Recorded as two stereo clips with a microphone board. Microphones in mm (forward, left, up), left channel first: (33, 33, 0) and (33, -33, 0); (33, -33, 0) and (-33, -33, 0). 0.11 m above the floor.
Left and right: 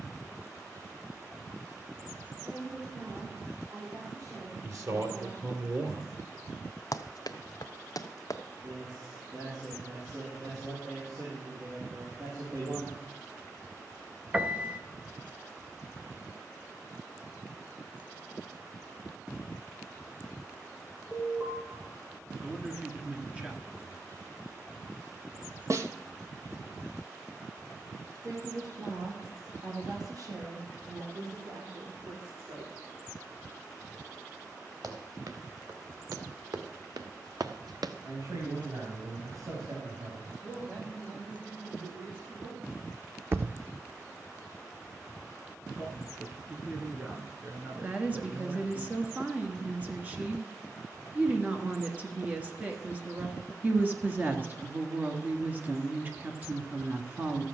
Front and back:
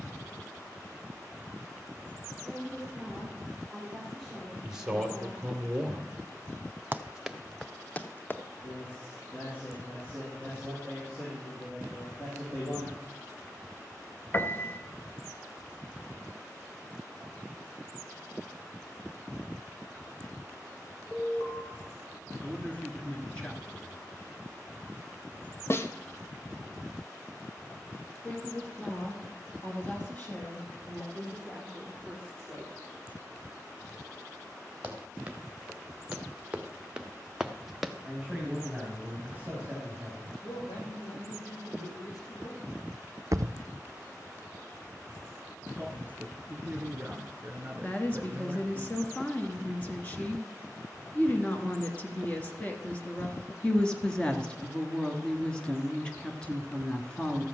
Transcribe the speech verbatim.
So uh, Como I wonder if you can read the chat for me. Frederick Law, have a glass of sherry, and then this is actually the first step. Are you sure you want that? It's so step by step. No, why do you why do you think it, it's too long? Well, just keep moving around. There another. That is because it is so fine, answered she. You do not want it to be as thick as the rough. He was possessed of a worldly wisdom which kept him from that folly.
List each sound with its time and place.
2.4 s a woman speaking: 90° right, 3.5 m
4.6 s a man speaking: 105° right, 1.8 m
6.9 s running footsteps: 115° left, 0.8 m; by 8.4 s 55° left, 1.1 m
8.6 s a man speaking: 60° right, 5 m
14.3 s a piano: 30° right, 0.8 m
21.1 s an alarm: 35° right, 5 m
22.4 s a man speaking: 50° right, 1.6 m
25.7 s a snare drum: 50° right, 0.9 m
28.1 s a woman speaking: 60° right, 3.5 m
31.1 s a woman speaking: 90° right, 3 m
34.8 s running footsteps: 115° right, 2.5 m; by 37.9 s 90° right, 0.7 m
38.0 s a man speaking: 110° right, 3.5 m
40.4 s a man speaking: 25° right, 6 m
43.3 s a thud: 140° right, 0.5 m
45.8 s a man speaking: 150° right, 1.5 m
47.8 s a woman speaking: 45° right, 1.4 m
53.6 s a woman speaking: 65° right, 1.4 m